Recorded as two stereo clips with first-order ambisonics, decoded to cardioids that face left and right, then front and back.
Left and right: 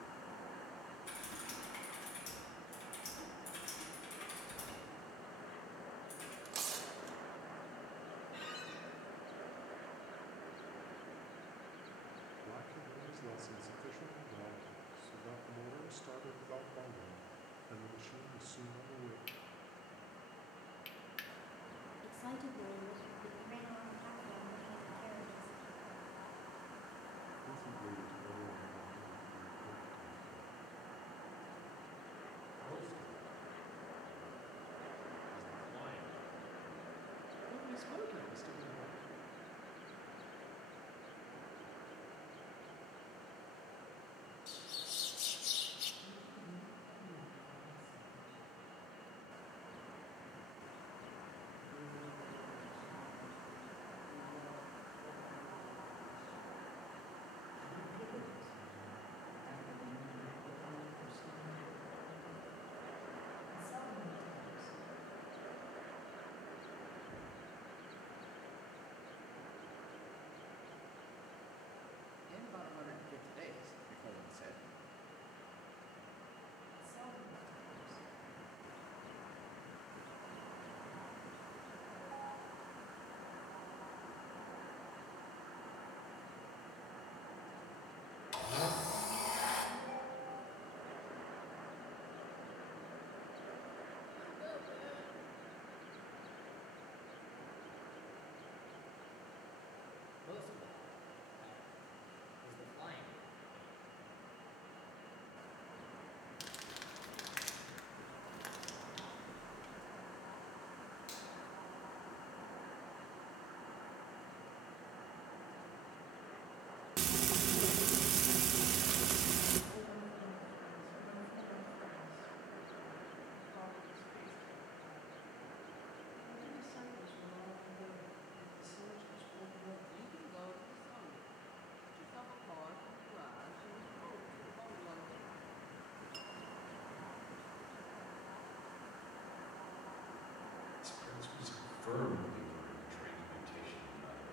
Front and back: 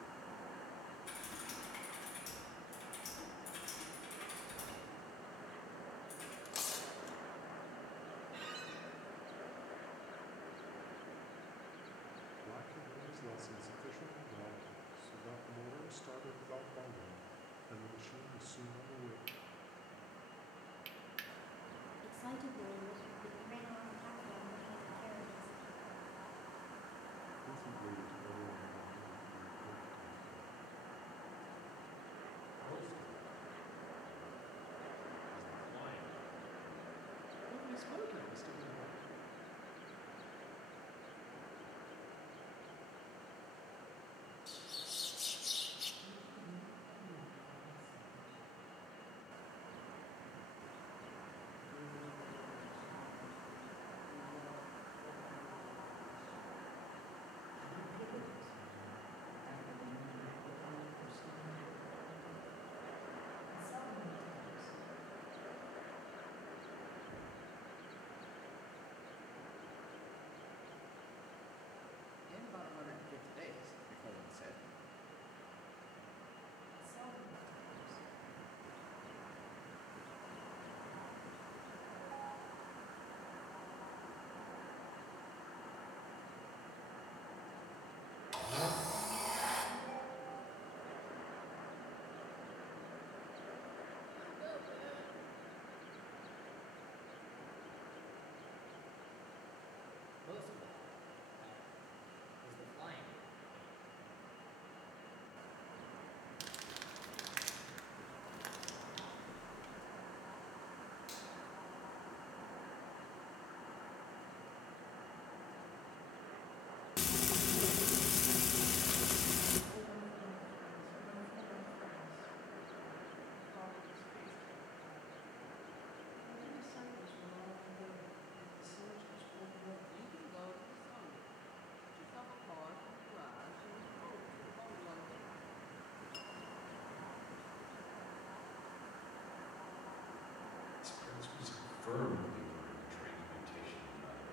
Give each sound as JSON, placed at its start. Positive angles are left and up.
{"t": 1.0, "sound": "typing on a keyboard", "azimuth_deg": 60, "distance_m": 3.5}
{"t": 6.5, "sound": "tearing paper", "azimuth_deg": -45, "distance_m": 1.1}
{"t": 8.3, "sound": "a squeak", "azimuth_deg": 135, "distance_m": 1.5}
{"t": 12.4, "sound": "a man speaking", "azimuth_deg": -100, "distance_m": 0.8}
{"t": 19.3, "sound": "cutlery clinking", "azimuth_deg": 145, "distance_m": 0.7}
{"t": 22.0, "sound": "a woman speaking", "azimuth_deg": 55, "distance_m": 0.8}
{"t": 23.4, "sound": "a woman speaking", "azimuth_deg": -130, "distance_m": 1.4}
{"t": 27.5, "sound": "a man speaking", "azimuth_deg": 160, "distance_m": 0.8}
{"t": 32.6, "sound": "a man speaking", "azimuth_deg": 10, "distance_m": 2.5}
{"t": 37.5, "sound": "a man speaking", "azimuth_deg": -145, "distance_m": 1.1}
{"t": 44.5, "sound": "a bird", "azimuth_deg": 70, "distance_m": 0.7}
{"t": 46.0, "sound": "a woman speaking", "azimuth_deg": 140, "distance_m": 2.5}
{"t": 51.7, "sound": "a man speaking", "azimuth_deg": 30, "distance_m": 1.4}
{"t": 57.6, "sound": "a man speaking", "azimuth_deg": -160, "distance_m": 3.0}
{"t": 63.5, "sound": "a woman speaking", "azimuth_deg": 55, "distance_m": 3.5}
{"t": 67.0, "sound": "a whoosh", "azimuth_deg": 155, "distance_m": 4.0}
{"t": 72.3, "sound": "a man speaking", "azimuth_deg": -105, "distance_m": 1.1}
{"t": 76.7, "sound": "a woman speaking", "azimuth_deg": -160, "distance_m": 3.0}
{"t": 82.0, "sound": "a ringtone", "azimuth_deg": -160, "distance_m": 1.7}
{"t": 88.3, "sound": "a blender", "azimuth_deg": 100, "distance_m": 1.4}
{"t": 89.8, "sound": "a ringtone", "azimuth_deg": 130, "distance_m": 4.5}
{"t": 94.2, "sound": "a child speaking", "azimuth_deg": 140, "distance_m": 1.8}
{"t": 100.2, "sound": "a man speaking", "azimuth_deg": 130, "distance_m": 1.7}
{"t": 106.4, "sound": "crumpling", "azimuth_deg": 160, "distance_m": 0.8}
{"t": 111.1, "sound": "a finger snap", "azimuth_deg": 100, "distance_m": 4.0}
{"t": 117.0, "sound": "frying", "azimuth_deg": -50, "distance_m": 0.5}
{"t": 119.7, "sound": "a woman speaking", "azimuth_deg": 90, "distance_m": 4.5}
{"t": 126.2, "sound": "a woman speaking", "azimuth_deg": 50, "distance_m": 4.0}
{"t": 129.9, "sound": "a woman speaking", "azimuth_deg": 35, "distance_m": 0.6}
{"t": 136.1, "sound": "a clink", "azimuth_deg": -40, "distance_m": 1.1}
{"t": 140.8, "sound": "a man speaking", "azimuth_deg": 55, "distance_m": 3.0}